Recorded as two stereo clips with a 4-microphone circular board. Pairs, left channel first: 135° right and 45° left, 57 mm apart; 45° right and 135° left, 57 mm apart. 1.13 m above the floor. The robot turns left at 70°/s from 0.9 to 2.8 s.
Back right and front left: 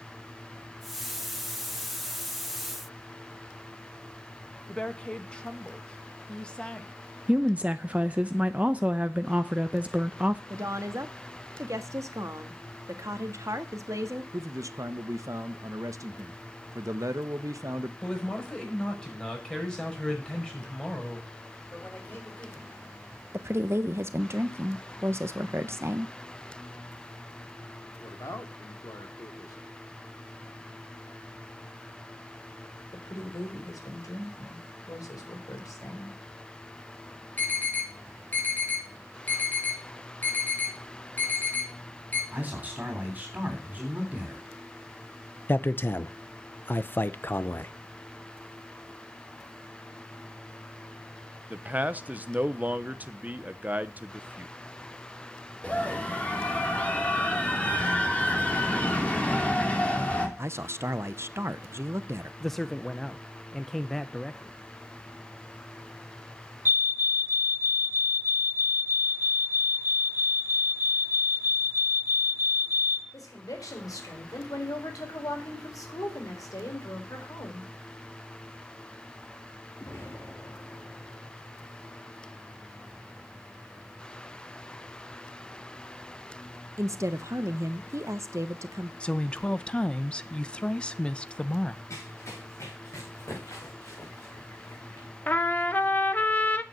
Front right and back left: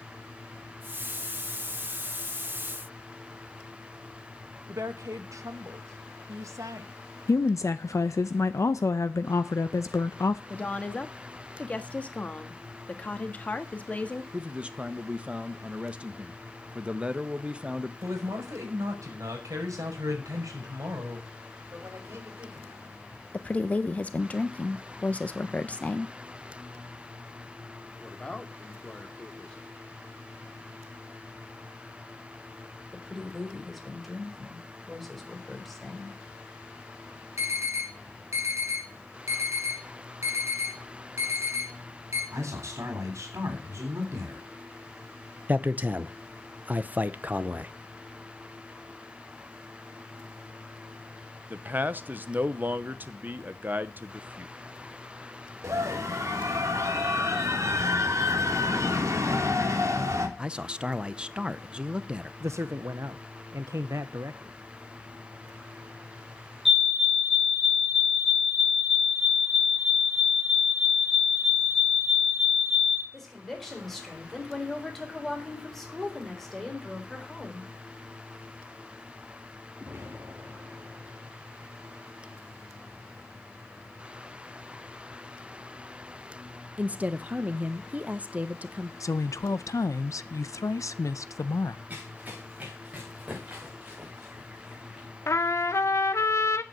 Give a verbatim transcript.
The barricade trembled. He sang. Human sacrifices might also have been offered up as burnt off. The dawn is up. The guest is gone. The cottage hearth is blazing. Proof of this crime will be found on arresting him, for the letter will be found. Well, if Martha Ignatyevna carries out her intention tomorrow. The pretty lady has been drinking, voices were heard saying. What about? Inquired Cooper. The pretty lady has been drinking, voices were heard saying. I saw Starlight start as you looked at her. Chapter ten. I Fight Conway. The past is no longer to be a guide to the future. I saw Starlight start as you looked at her. The servant went out and came back directly. His conviction was strengthened when he overtook her walking from school the next day and drove her home. Instead of harming him, he asked David to come. So in twelve times, you thrice missed the mark.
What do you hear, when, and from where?
4.7 s a woman speaking: 155° left, 1.3 m
7.3 s a woman speaking: 20° right, 0.6 m
10.5 s a woman speaking: 20° left, 1.5 m
14.3 s a man speaking: 65° left, 0.7 m
18.0 s a man speaking: 150° left, 5.5 m
21.7 s a man speaking: 170° left, 6.5 m
23.3 s a woman speaking: 15° left, 1.2 m
28.0 s a man speaking: 120° right, 2.5 m
32.9 s a woman speaking: 135° right, 4 m
37.4 s an alarm: 165° left, 4 m
42.3 s a man speaking: 105° left, 3.5 m
45.5 s a man speaking: 175° right, 0.7 m
51.5 s a man speaking: 90° left, 0.9 m
55.6 s a scream: 160° left, 3 m
60.4 s a man speaking: 65° left, 0.6 m
62.4 s a man speaking: 140° left, 0.6 m
66.7 s a fire alarm: 135° right, 3 m
73.1 s a woman speaking: 130° right, 4 m
79.8 s an explosion: straight behind, 6.5 m
86.8 s a woman speaking: 70° left, 0.8 m
89.0 s a woman speaking: 65° right, 0.6 m
91.9 s running footsteps: 165° right, 8 m; by 95.1 s 145° right, 5.5 m
95.3 s a trumpet: 80° right, 0.9 m